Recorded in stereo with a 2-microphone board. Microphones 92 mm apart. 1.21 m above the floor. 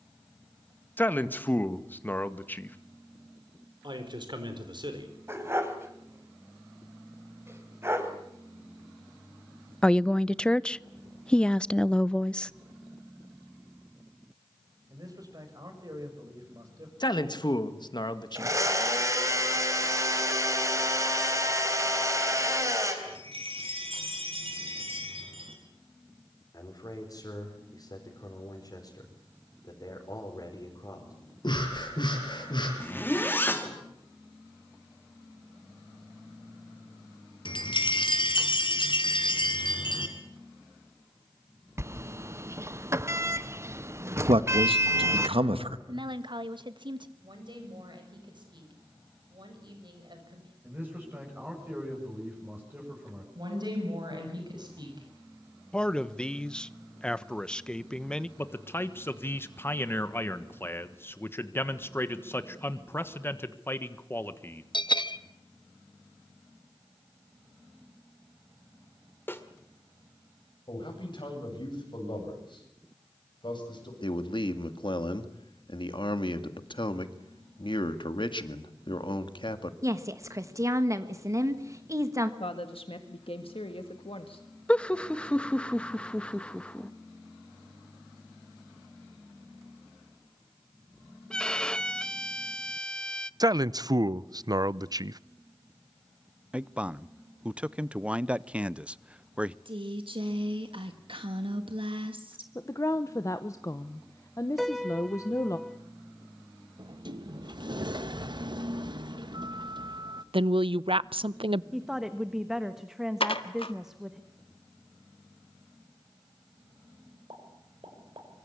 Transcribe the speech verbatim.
Silence, fool, snarled the chief. I have just come into the city. Are you going to church? He asked in a low voice. In this respect, our theory of belief must differ. Silence, fool, snarled the chief. I'm afraid, sir, he said to Colonel Winchester, that they are already across. What was to become of her? Melancholy which had seemed to... One day more and he could speak. One evening of... In this respect, our theory of belief must differ from our... One day more and he could speak. Part of these, after escaping many... But the types of these pioneer ironclads, which had demonstrated such unprecedented fighting qualities... Oh, happy time of youthful lovers. Thus the story... They would leave McClellan and the Army of the Potomac nearer to Richmond, their own capital. Yes, yes, Christy, I'm noticing him. He's done... Father De Smet became serious at once. Silence, fool, snarled the chief. Ike Bonham, who took him to Wyandotte, Kansas, where he... D J Iconoblast. But the ground for that was gone, and Missus Lowe was no longer... Then will you wrap something up? He thought it would be better to transact business with him.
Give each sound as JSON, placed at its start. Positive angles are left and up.
{"t": 1.0, "sound": "a man speaking", "side_deg": 20, "distance_m": 1.3}
{"t": 3.8, "sound": "a man speaking", "side_deg": -55, "distance_m": 4.5}
{"t": 5.3, "sound": "a dog barking", "side_deg": -25, "distance_m": 3.5}
{"t": 9.8, "sound": "a woman speaking", "side_deg": 10, "distance_m": 0.5}
{"t": 14.9, "sound": "a man speaking", "side_deg": -40, "distance_m": 5.5}
{"t": 17.0, "sound": "a man speaking", "side_deg": 55, "distance_m": 2.0}
{"t": 18.4, "sound": "a blender", "side_deg": -35, "distance_m": 4.0}
{"t": 23.1, "sound": "a chime", "side_deg": -85, "distance_m": 6.5}
{"t": 26.5, "sound": "a man speaking", "side_deg": 40, "distance_m": 4.5}
{"t": 31.4, "sound": "breathing", "side_deg": 55, "distance_m": 6.0}
{"t": 32.8, "sound": "a zipper", "side_deg": 20, "distance_m": 2.0}
{"t": 37.5, "sound": "a chime", "side_deg": 60, "distance_m": 2.5}
{"t": 41.8, "sound": "a sliding door", "side_deg": -30, "distance_m": 0.6}
{"t": 44.3, "sound": "a man speaking", "side_deg": -85, "distance_m": 1.3}
{"t": 45.9, "sound": "a woman speaking", "side_deg": -55, "distance_m": 1.7}
{"t": 47.2, "sound": "a woman speaking", "side_deg": -55, "distance_m": 7.0}
{"t": 50.6, "sound": "a man speaking", "side_deg": -20, "distance_m": 7.5}
{"t": 53.4, "sound": "a woman speaking", "side_deg": -50, "distance_m": 6.0}
{"t": 55.7, "sound": "a man speaking", "side_deg": 10, "distance_m": 0.9}
{"t": 58.4, "sound": "a man speaking", "side_deg": 25, "distance_m": 1.4}
{"t": 64.7, "sound": "a bell", "side_deg": 55, "distance_m": 1.0}
{"t": 69.3, "sound": "a snare drum", "side_deg": 25, "distance_m": 2.0}
{"t": 70.7, "sound": "a man speaking", "side_deg": 55, "distance_m": 9.0}
{"t": 74.0, "sound": "a man speaking", "side_deg": 60, "distance_m": 1.9}
{"t": 79.8, "sound": "a woman speaking", "side_deg": -35, "distance_m": 1.4}
{"t": 82.4, "sound": "a woman speaking", "side_deg": 85, "distance_m": 1.8}
{"t": 84.7, "sound": "laughter", "side_deg": 15, "distance_m": 1.2}
{"t": 91.3, "sound": "a violin", "side_deg": 10, "distance_m": 0.7}
{"t": 93.4, "sound": "a man speaking", "side_deg": -45, "distance_m": 0.5}
{"t": 96.5, "sound": "a man speaking", "side_deg": -10, "distance_m": 0.5}
{"t": 99.7, "sound": "a woman speaking", "side_deg": -70, "distance_m": 1.5}
{"t": 102.5, "sound": "a woman speaking", "side_deg": 35, "distance_m": 1.0}
{"t": 104.6, "sound": "a piano", "side_deg": 0, "distance_m": 0.7}
{"t": 106.8, "sound": "a sliding door", "side_deg": -55, "distance_m": 1.0}
{"t": 110.3, "sound": "a woman speaking", "side_deg": -70, "distance_m": 0.6}
{"t": 111.7, "sound": "a woman speaking", "side_deg": -5, "distance_m": 1.2}
{"t": 113.2, "sound": "dishes clattering", "side_deg": 80, "distance_m": 1.6}
{"t": 117.3, "sound": "a pop", "side_deg": -70, "distance_m": 5.5}